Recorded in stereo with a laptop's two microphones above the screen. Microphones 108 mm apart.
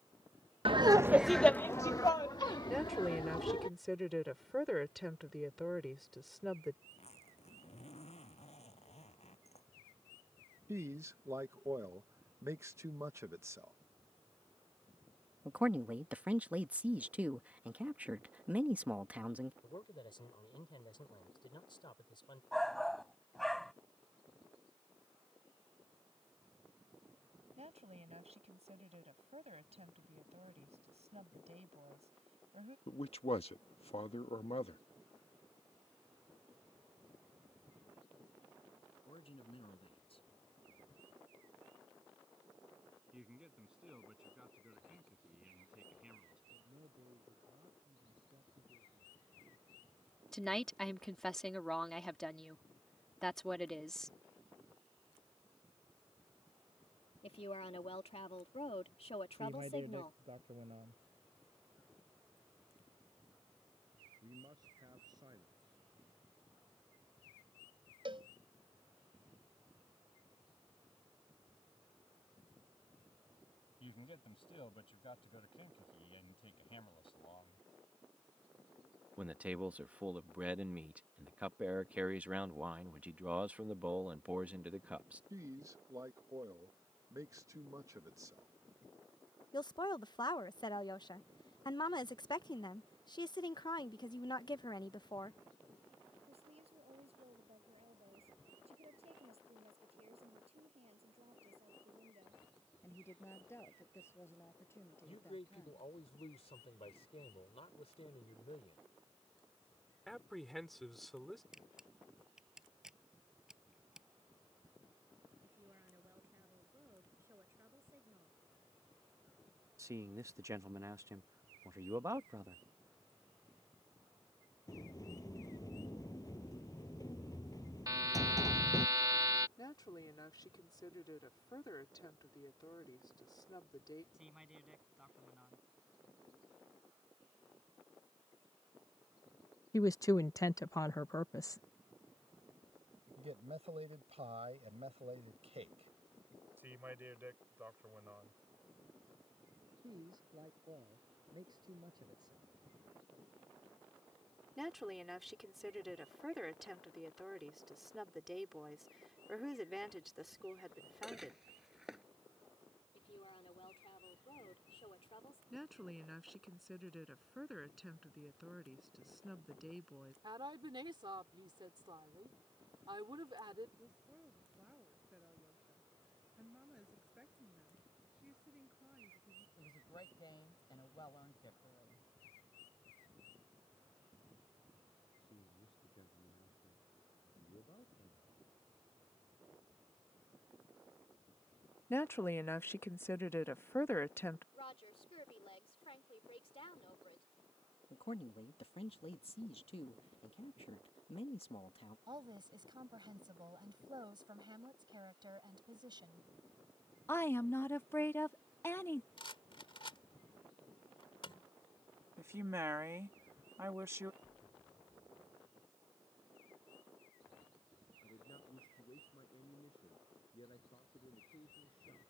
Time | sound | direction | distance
0.7 | laughter | 55° right (ahead or behind) | ?
2.7 | a woman speaking | centre (ahead or behind) | ?
6.8 | a zipper | 85° left | ?
10.7 | a man speaking | 25° right (ahead or behind) | ?
15.4 | a man speaking | 15° right (ahead or behind) | ?
19.6 | a man speaking | 45° left (ahead or behind) | ?
22.5 | a shout | 5° left (ahead or behind) | ?
27.6 | a woman speaking | 80° right | ?
32.9 | a man speaking | 65° left (ahead or behind) | ?
39.0 | a man speaking | 60° left (ahead or behind) | ?
43.1 | a man speaking | 10° right (ahead or behind) | ?
46.5 | a man speaking | 45° right (ahead or behind) | ?
50.3 | a woman speaking | 5° left (ahead or behind) | ?
57.2 | a woman speaking | 70° left (ahead or behind) | ?
59.3 | a man speaking | 60° right (ahead or behind) | ?
64.2 | a man speaking | 40° right (ahead or behind) | ?
68.0 | a cowbell | 50° right (ahead or behind) | ?
73.8 | a man speaking | 55° left (ahead or behind) | ?
79.2 | a man speaking | 15° right (ahead or behind) | ?
85.3 | a man speaking | 30° right (ahead or behind) | ?
89.5 | a woman speaking | 40° left (ahead or behind) | ?
96.3 | a woman speaking | 70° right (ahead or behind) | ?
102.8 | a woman speaking | 25° left (ahead or behind) | ?
105.0 | a man speaking | 70° left (ahead or behind) | ?
110.1 | a man speaking | centre (ahead or behind) | ?
111.5 | a camera shutter | 5° right (ahead or behind) | ?
115.4 | a woman speaking | 25° right (ahead or behind) | ?
119.8 | a man speaking | 25° right (ahead or behind) | ?
124.7 | a sliding door | 35° left (ahead or behind) | ?
127.9 | a buzzer | 35° right (ahead or behind) | ?
129.6 | a woman speaking | 40° left (ahead or behind) | ?
134.1 | a man speaking | 5° right (ahead or behind) | ?
139.7 | a woman speaking | 30° left (ahead or behind) | ?
143.2 | a man speaking | 70° right (ahead or behind) | ?
146.6 | a man speaking | 20° right (ahead or behind) | ?
149.8 | a man speaking | 40° right (ahead or behind) | ?
154.6 | a woman speaking | centre (ahead or behind) | ?
161.0 | dishes clattering | 5° right (ahead or behind) | ?
162.9 | a woman speaking | 60° left (ahead or behind) | ?
165.5 | a woman speaking | centre (ahead or behind) | ?
170.2 | a woman speaking | 45° right (ahead or behind) | ?
173.8 | a woman speaking | 10° right (ahead or behind) | ?
179.6 | a woman speaking | 45° left (ahead or behind) | ?
185.2 | a man speaking | 50° left (ahead or behind) | ?
191.9 | a woman speaking | 20° left (ahead or behind) | ?
194.5 | a woman speaking | 60° left (ahead or behind) | ?
197.9 | a man speaking | 60° left (ahead or behind) | ?
202.1 | a woman speaking | 45° right (ahead or behind) | ?
207.1 | a woman speaking | 25° left (ahead or behind) | ?
209.2 | a rattle | 50° left (ahead or behind) | ?
212.2 | a woman speaking | 25° right (ahead or behind) | ?
214.2 | a splash | 40° left (ahead or behind) | ?
218.0 | a man speaking | 50° left (ahead or behind) | ?